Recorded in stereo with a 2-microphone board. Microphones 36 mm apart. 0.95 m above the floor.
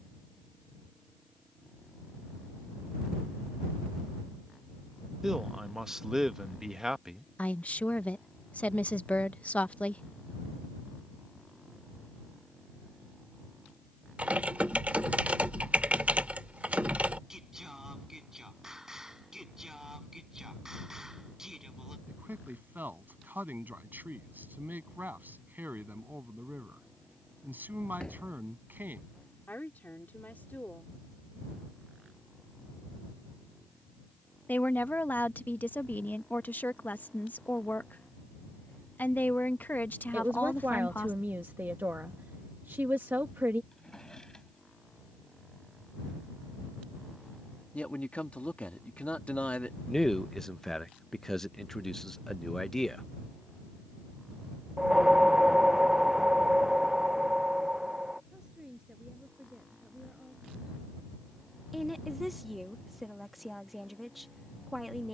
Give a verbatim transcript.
Still, I must live and be happy. I am sure of it, said Missus Bird softly. Good job, good job. Good job, good job. They quickly fell to cutting dry trees to make rafts to carry them over the river. And soon my turn came. I returned to my stool. They were never allowed to be disobedient or to shirk lessons or work. And they were encouraged to have all the fun possible. It was worthwhile to amuse Theodora. She was so pretty. Yet when you come to look at it, you cannot deny that new is emphatic because it introduces a new idea. And is this you? Said Alexei Alexandrovich, quietly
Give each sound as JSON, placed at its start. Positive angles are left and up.
{"t": 5.2, "sound": "a man speaking", "side_deg": -15}
{"t": 7.4, "sound": "a woman speaking", "side_deg": 45}
{"t": 14.2, "sound": "typing on a keyboard", "side_deg": -45}
{"t": 17.3, "sound": "singing", "side_deg": -15}
{"t": 22.1, "sound": "a man speaking", "side_deg": -65}
{"t": 28.0, "sound": "a door slam", "side_deg": 20}
{"t": 29.5, "sound": "a woman speaking", "side_deg": 60}
{"t": 34.5, "sound": "a woman speaking", "side_deg": 60}
{"t": 40.1, "sound": "a woman speaking", "side_deg": -75}
{"t": 43.7, "sound": "a drawer", "side_deg": 15}
{"t": 47.7, "sound": "a man speaking", "side_deg": 40}
{"t": 49.9, "sound": "a man speaking", "side_deg": 15}
{"t": 54.8, "sound": "a whoosh", "side_deg": -15}
{"t": 58.3, "sound": "a woman speaking", "side_deg": -25}
{"t": 61.7, "sound": "a woman speaking", "side_deg": 0}